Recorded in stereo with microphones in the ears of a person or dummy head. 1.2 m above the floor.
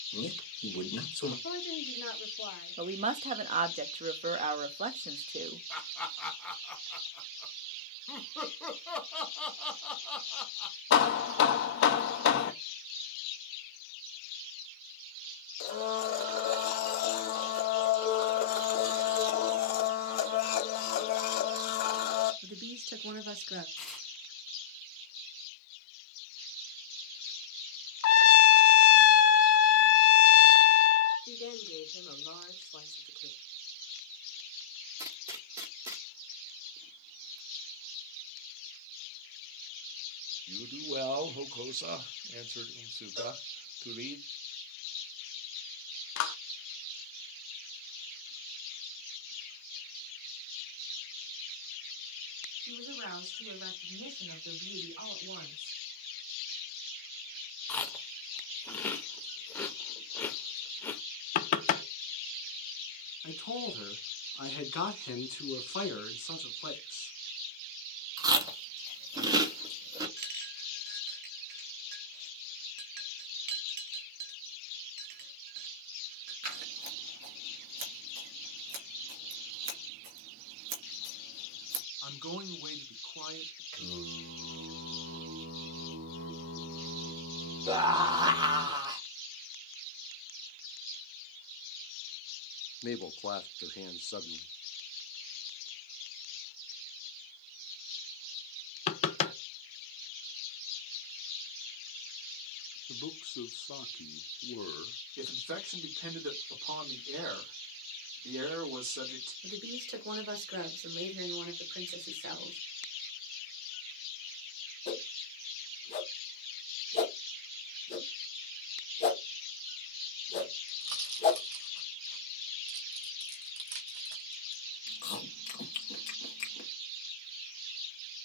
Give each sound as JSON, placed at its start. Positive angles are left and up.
{"t": 0.1, "sound": "a man speaking", "side_deg": 75, "distance_m": 1.9}
{"t": 1.4, "sound": "a woman speaking", "side_deg": 65, "distance_m": 1.4}
{"t": 2.8, "sound": "a woman speaking", "side_deg": -35, "distance_m": 0.6}
{"t": 5.7, "sound": "laughter", "side_deg": 10, "distance_m": 1.0}
{"t": 10.9, "sound": "hammering", "side_deg": 65, "distance_m": 0.9}
{"t": 15.6, "sound": "a blender", "side_deg": 50, "distance_m": 0.7}
{"t": 22.4, "sound": "a woman speaking", "side_deg": -50, "distance_m": 0.5}
{"t": 23.8, "sound": "tearing paper", "side_deg": 5, "distance_m": 1.7}
{"t": 28.0, "sound": "a trumpet", "side_deg": 75, "distance_m": 0.6}
{"t": 31.3, "sound": "a woman speaking", "side_deg": 70, "distance_m": 1.4}
{"t": 35.0, "sound": "a gunshot", "side_deg": -15, "distance_m": 1.2}
{"t": 40.5, "sound": "a man speaking", "side_deg": -45, "distance_m": 0.8}
{"t": 43.2, "sound": "a cowbell", "side_deg": -75, "distance_m": 3.0}
{"t": 46.2, "sound": "a clap", "side_deg": 60, "distance_m": 0.7}
{"t": 52.7, "sound": "a woman speaking", "side_deg": -70, "distance_m": 3.0}
{"t": 57.7, "sound": "chewing", "side_deg": 10, "distance_m": 0.8}
{"t": 61.4, "sound": "knocking", "side_deg": 40, "distance_m": 0.7}
{"t": 63.2, "sound": "a man speaking", "side_deg": 60, "distance_m": 1.4}
{"t": 68.2, "sound": "chewing", "side_deg": -20, "distance_m": 0.9}
{"t": 70.2, "sound": "a clink", "side_deg": -55, "distance_m": 1.1}
{"t": 76.4, "sound": "scissors", "side_deg": -45, "distance_m": 2.5}
{"t": 82.0, "sound": "a man speaking", "side_deg": -80, "distance_m": 0.8}
{"t": 83.7, "sound": "singing", "side_deg": -60, "distance_m": 3.0}
{"t": 87.7, "sound": "a scream", "side_deg": -15, "distance_m": 0.7}
{"t": 92.8, "sound": "a man speaking", "side_deg": 45, "distance_m": 0.5}
{"t": 98.9, "sound": "knocking", "side_deg": 40, "distance_m": 0.8}
{"t": 102.9, "sound": "a man speaking", "side_deg": 65, "distance_m": 0.7}
{"t": 105.2, "sound": "a man speaking", "side_deg": -65, "distance_m": 2.0}
{"t": 109.4, "sound": "a woman speaking", "side_deg": -50, "distance_m": 1.9}
{"t": 114.9, "sound": "a whoosh", "side_deg": 40, "distance_m": 1.3}
{"t": 120.7, "sound": "a pop", "side_deg": -55, "distance_m": 0.9}
{"t": 124.9, "sound": "chewing", "side_deg": 45, "distance_m": 1.8}